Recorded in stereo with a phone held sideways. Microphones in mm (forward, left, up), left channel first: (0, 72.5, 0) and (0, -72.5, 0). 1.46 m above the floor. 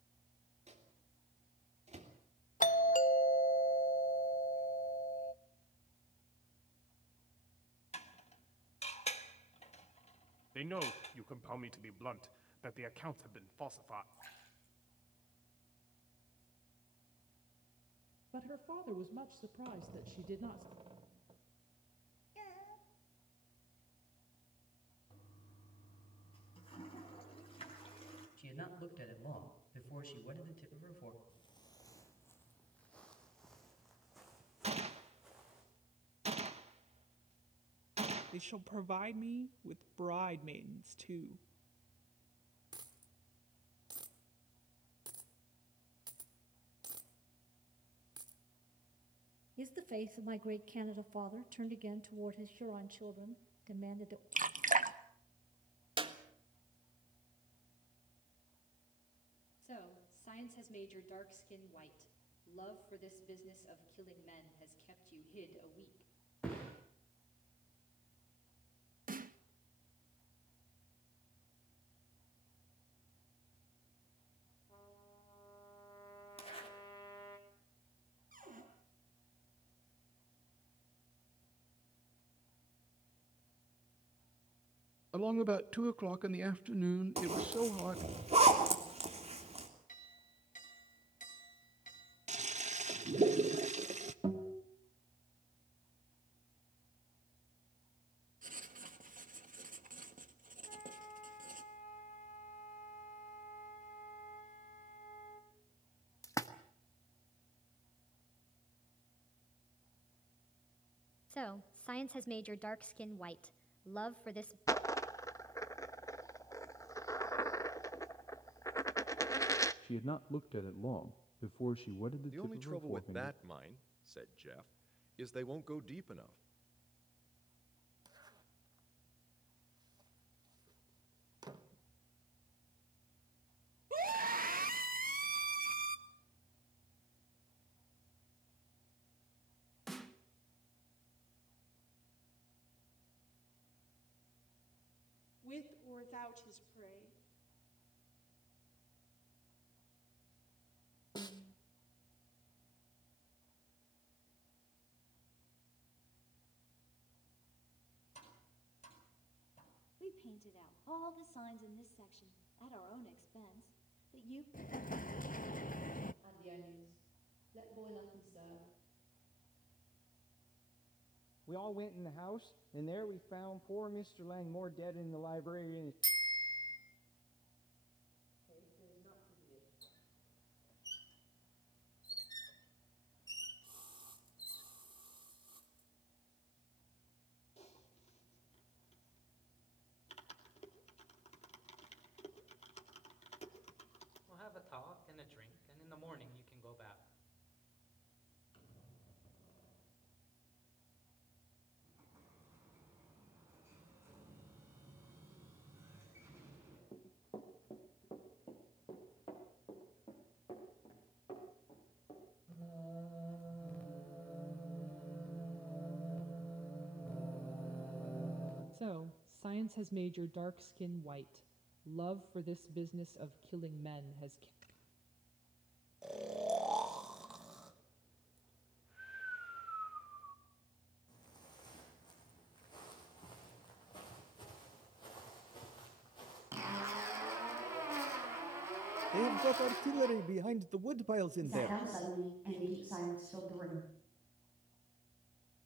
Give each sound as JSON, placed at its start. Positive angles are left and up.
{"t": 0.7, "sound": "a microwave", "side_deg": -50, "distance_m": 3.5}
{"t": 2.6, "sound": "a doorbell", "side_deg": 65, "distance_m": 0.5}
{"t": 7.9, "sound": "dishes clattering", "side_deg": 50, "distance_m": 1.2}
{"t": 10.6, "sound": "a man speaking", "side_deg": -5, "distance_m": 1.1}
{"t": 14.1, "sound": "a splash", "side_deg": 15, "distance_m": 9.5}
{"t": 18.3, "sound": "a woman speaking", "side_deg": -75, "distance_m": 1.5}
{"t": 19.6, "sound": "a squeak", "side_deg": -40, "distance_m": 1.1}
{"t": 22.4, "sound": "a child speaking", "side_deg": 55, "distance_m": 2.0}
{"t": 25.1, "sound": "a toilet flushing", "side_deg": 40, "distance_m": 5.0}
{"t": 28.4, "sound": "a man speaking", "side_deg": 85, "distance_m": 4.5}
{"t": 31.3, "sound": "footsteps", "side_deg": 35, "distance_m": 1.7}
{"t": 34.6, "sound": "a gunshot", "side_deg": -45, "distance_m": 1.4}
{"t": 38.3, "sound": "a woman speaking", "side_deg": -55, "distance_m": 0.6}
{"t": 42.7, "sound": "a dropped coin", "side_deg": -30, "distance_m": 1.6}
{"t": 49.6, "sound": "a woman speaking", "side_deg": -70, "distance_m": 1.8}
{"t": 54.3, "sound": "dripping", "side_deg": -65, "distance_m": 1.0}
{"t": 56.0, "sound": "a clap", "side_deg": -35, "distance_m": 1.7}
{"t": 59.6, "sound": "a woman speaking", "side_deg": 60, "distance_m": 4.5}
{"t": 66.4, "sound": "a thud", "side_deg": 5, "distance_m": 10.0}
{"t": 69.1, "sound": "a snare drum", "side_deg": -75, "distance_m": 1.0}
{"t": 74.7, "sound": "a trumpet", "side_deg": 35, "distance_m": 4.5}
{"t": 76.4, "sound": "a zipper", "side_deg": 40, "distance_m": 4.0}
{"t": 78.3, "sound": "a cupboard door", "side_deg": -65, "distance_m": 6.0}
{"t": 85.1, "sound": "a man speaking", "side_deg": -10, "distance_m": 0.8}
{"t": 87.2, "sound": "a zipper", "side_deg": -45, "distance_m": 3.0}
{"t": 89.9, "sound": "a clink", "side_deg": 60, "distance_m": 6.0}
{"t": 92.3, "sound": "a toilet flushing", "side_deg": -55, "distance_m": 0.9}
{"t": 94.2, "sound": "a guitar", "side_deg": -40, "distance_m": 2.5}
{"t": 98.4, "sound": "writing", "side_deg": -70, "distance_m": 1.4}
{"t": 100.6, "sound": "a flute", "side_deg": 55, "distance_m": 4.0}
{"t": 106.2, "sound": "a splash", "side_deg": 20, "distance_m": 1.1}
{"t": 111.3, "sound": "a woman speaking", "side_deg": 10, "distance_m": 1.0}
{"t": 114.7, "sound": "a dropped coin", "side_deg": 20, "distance_m": 0.8}
{"t": 119.8, "sound": "a man speaking", "side_deg": 40, "distance_m": 0.7}
{"t": 122.3, "sound": "a man speaking", "side_deg": -5, "distance_m": 0.7}
{"t": 128.1, "sound": "a zipper", "side_deg": -30, "distance_m": 1.2}
{"t": 133.9, "sound": "a scream", "side_deg": -80, "distance_m": 1.9}
{"t": 139.9, "sound": "a snare drum", "side_deg": 0, "distance_m": 1.3}
{"t": 145.4, "sound": "a woman speaking", "side_deg": 60, "distance_m": 3.5}
{"t": 151.2, "sound": "a snare drum", "side_deg": 30, "distance_m": 1.1}
{"t": 158.2, "sound": "tapping", "side_deg": 55, "distance_m": 8.0}
{"t": 160.0, "sound": "a woman speaking", "side_deg": 45, "distance_m": 3.0}
{"t": 164.5, "sound": "an explosion", "side_deg": 70, "distance_m": 0.5}
{"t": 166.2, "sound": "a woman speaking", "side_deg": -50, "distance_m": 6.5}
{"t": 171.5, "sound": "a man speaking", "side_deg": 30, "distance_m": 0.7}
{"t": 176.0, "sound": "a bicycle bell", "side_deg": 30, "distance_m": 3.0}
{"t": 178.5, "sound": "a woman speaking", "side_deg": 45, "distance_m": 8.0}
{"t": 179.8, "sound": "a squeak", "side_deg": 25, "distance_m": 1.1}
{"t": 183.6, "sound": "a splash", "side_deg": -35, "distance_m": 2.5}
{"t": 187.6, "sound": "typing on a keyboard", "side_deg": 50, "distance_m": 2.5}
{"t": 194.3, "sound": "a man speaking", "side_deg": 5, "distance_m": 4.5}
{"t": 198.5, "sound": "a squeak", "side_deg": 40, "distance_m": 5.0}
{"t": 201.8, "sound": "an explosion", "side_deg": -20, "distance_m": 9.0}
{"t": 206.9, "sound": "running footsteps", "side_deg": 35, "distance_m": 3.0}
{"t": 212.5, "sound": "singing", "side_deg": 10, "distance_m": 5.0}
{"t": 218.7, "sound": "a woman speaking", "side_deg": -45, "distance_m": 0.8}
{"t": 224.6, "sound": "snoring", "side_deg": -85, "distance_m": 4.5}
{"t": 226.0, "sound": "snoring", "side_deg": -5, "distance_m": 2.0}
{"t": 231.1, "sound": "footsteps", "side_deg": 30, "distance_m": 5.0}
{"t": 236.5, "sound": "a zipper", "side_deg": -20, "distance_m": 6.5}
{"t": 239.1, "sound": "a man speaking", "side_deg": -55, "distance_m": 0.5}
{"t": 241.4, "sound": "a woman speaking", "side_deg": -10, "distance_m": 9.0}